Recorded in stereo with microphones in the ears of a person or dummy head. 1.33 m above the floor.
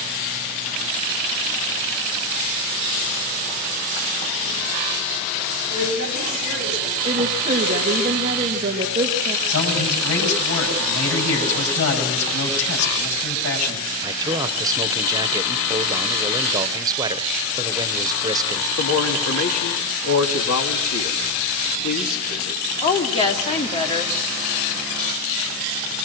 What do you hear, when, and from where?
5.7 s a woman speaking: 50° right (ahead or behind), 7.5 m; by 7.0 s 40° right (ahead or behind), 7.5 m
7.0 s a woman speaking: 35° right (ahead or behind), 2.5 m
9.5 s a man speaking: 90° left, 8 m
14.0 s a man speaking: 20° right (ahead or behind), 1.0 m
18.8 s a man speaking: 80° left, 3 m
22.8 s a woman speaking: 35° left (ahead or behind), 2.5 m